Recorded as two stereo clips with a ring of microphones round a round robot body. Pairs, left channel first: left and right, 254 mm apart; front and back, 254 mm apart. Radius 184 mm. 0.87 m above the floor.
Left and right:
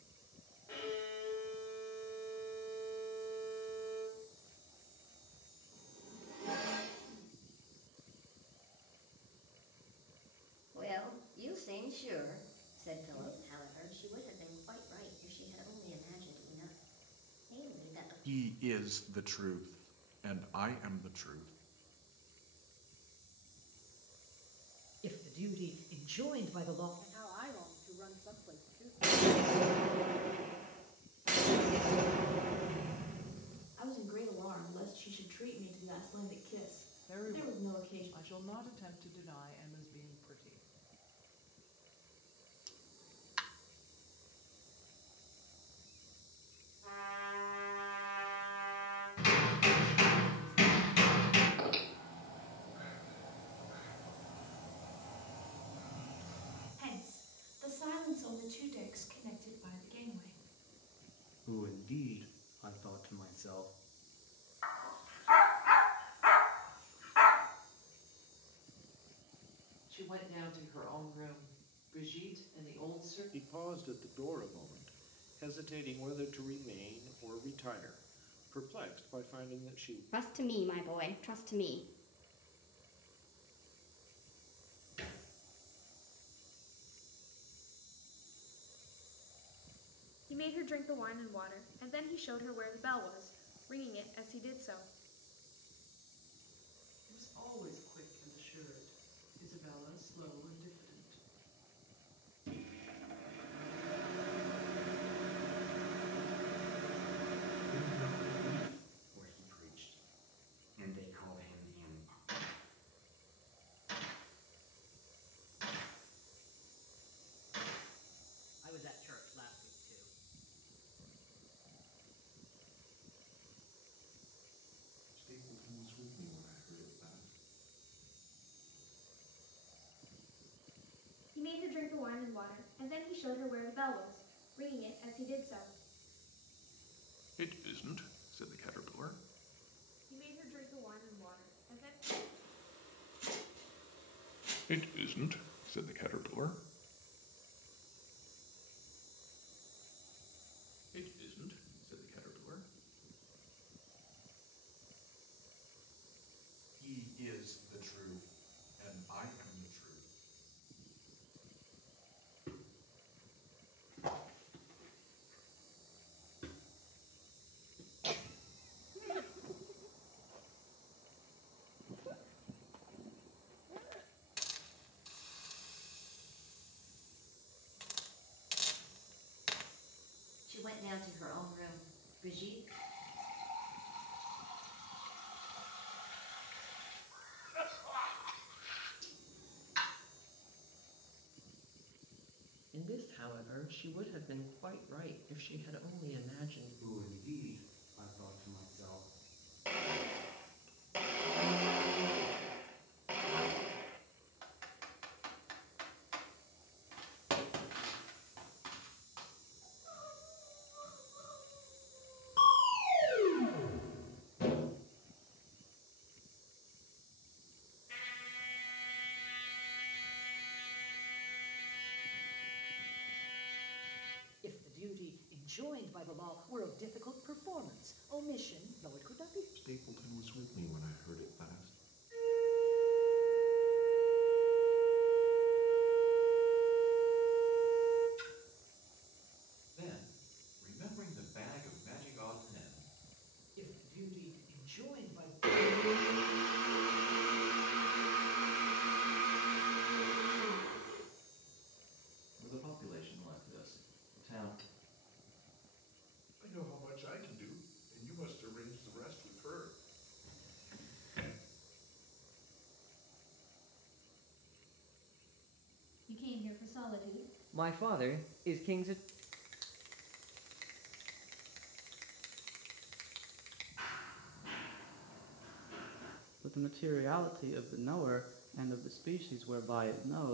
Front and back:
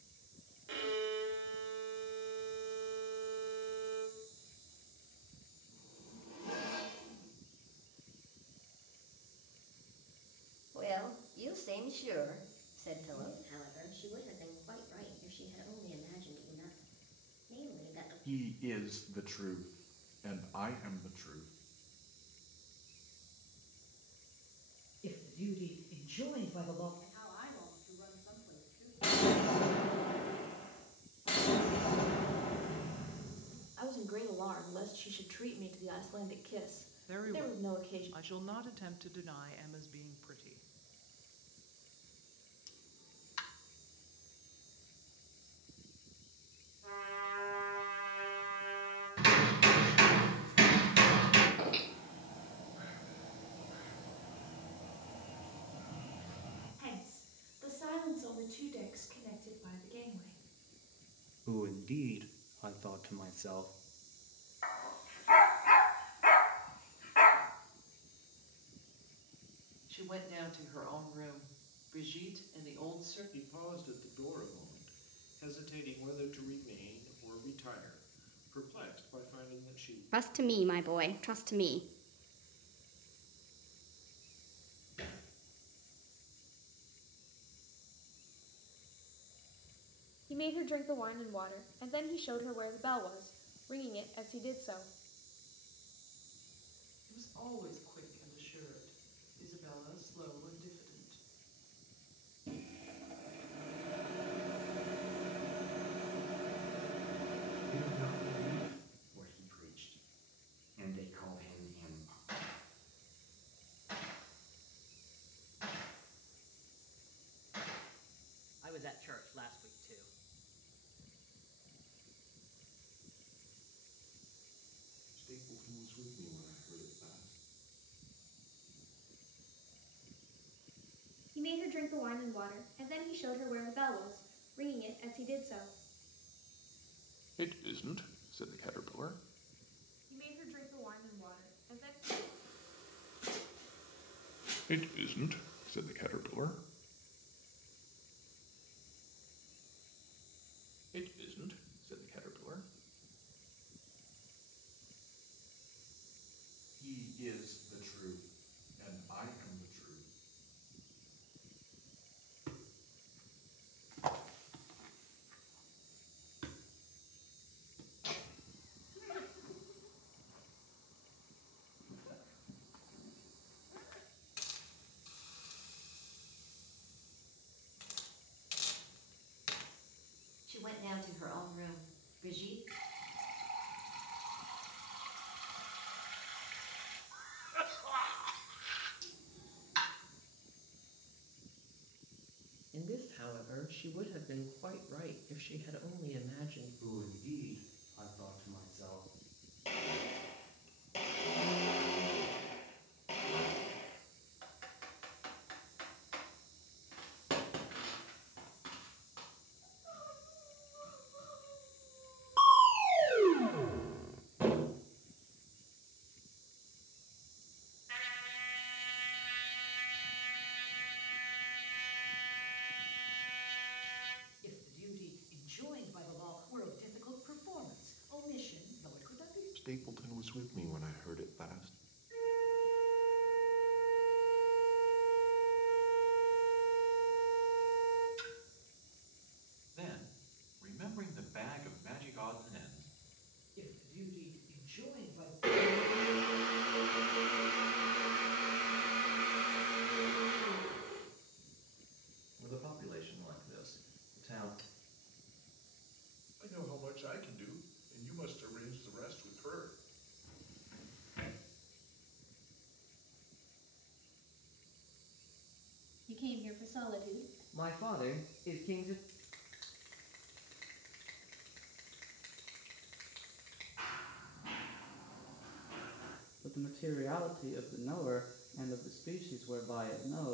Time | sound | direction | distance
0.7 | a violin | 165° left | 0.9 m
5.7 | a zipper | 45° right | 1.7 m
10.7 | a woman speaking | 155° right | 1.3 m
13.1 | a woman speaking | 115° right | 2.5 m
18.2 | a man speaking | 90° right | 0.7 m
25.0 | a man speaking | 65° right | 1.1 m
27.0 | a woman speaking | 10° right | 1.4 m
29.0 | an explosion | 55° right | 1.1 m
33.8 | a woman speaking | 150° left | 2.5 m
37.1 | a woman speaking | 165° left | 0.7 m
42.7 | a pop | 5° right | 0.7 m
46.8 | a trumpet | 115° right | 4 m
49.2 | hammering | 135° left | 2.5 m
51.6 | breathing | 115° right | 3.5 m
56.8 | a woman speaking | 100° right | 4 m
61.5 | a man speaking | 125° left | 0.8 m
64.6 | a dog barking | 60° left | 0.7 m
69.9 | a woman speaking | 165° left | 3 m
73.3 | a man speaking | 5° right | 1.3 m
80.1 | a woman speaking | 140° left | 0.5 m
85.0 | a thud | 95° right | 4.5 m
90.3 | a woman speaking | 70° left | 0.9 m
97.1 | a woman speaking | 140° right | 3.5 m
102.5 | a microwave | 115° right | 0.5 m
107.7 | a man speaking | 135° right | 1.5 m
112.3 | a gunshot | 100° right | 0.7 m
118.6 | a man speaking | 135° left | 1.0 m
125.2 | a man speaking | 110° right | 4.5 m
131.3 | a woman speaking | 135° left | 4 m
137.4 | a man speaking | 75° left | 0.8 m
140.1 | a woman speaking | straight behind | 1.5 m
142.0 | chopping | 100° right | 4 m
144.7 | a man speaking | 45° left | 0.7 m
150.9 | a man speaking | 115° left | 1.5 m
156.8 | a man speaking | 115° right | 3.5 m
162.5 | a thud | 160° right | 0.8 m
168.0 | laughter | 25° right | 0.6 m
174.4 | a hiss | straight ahead | 1.5 m
180.5 | a woman speaking | 145° right | 1.7 m
182.7 | a running tap | 135° left | 4.5 m
187.1 | a cough | 145° left | 2.0 m
189.0 | a pop | 155° right | 2 m
192.7 | a woman speaking | 125° right | 0.9 m
196.8 | a man speaking | 140° right | 2.0 m
199.7 | a blender | 20° right | 1.0 m
204.4 | typing on a keyboard | 120° right | 1.0 m
209.6 | crying | 120° right | 4 m
212.4 | crushing | 100° left | 0.6 m
217.9 | a trumpet | 160° left | 1.3 m
224.4 | a man speaking | 10° right | 1.5 m
229.6 | a man speaking | 95° left | 1.2 m
232.1 | a flute | 145° right | 5 m
238.2 | a splash | 165° right | 1.3 m
239.8 | a man speaking | 165° left | 3 m
243.6 | a man speaking | 115° right | 1.8 m
245.4 | a blender | 90° right | 3.5 m
252.4 | a man speaking | 135° left | 3.5 m
254.6 | a clink | straight behind | 4 m
256.4 | a man speaking | 175° left | 3.5 m
260.2 | a drawer | 55° right | 2 m
266.1 | a woman speaking | 130° left | 2.5 m
267.5 | a man speaking | 45° right | 0.5 m
269.1 | a finger snap | 95° right | 1.0 m
273.8 | running footsteps | 135° right | 3.5 m
276.4 | a man speaking | 80° right | 0.5 m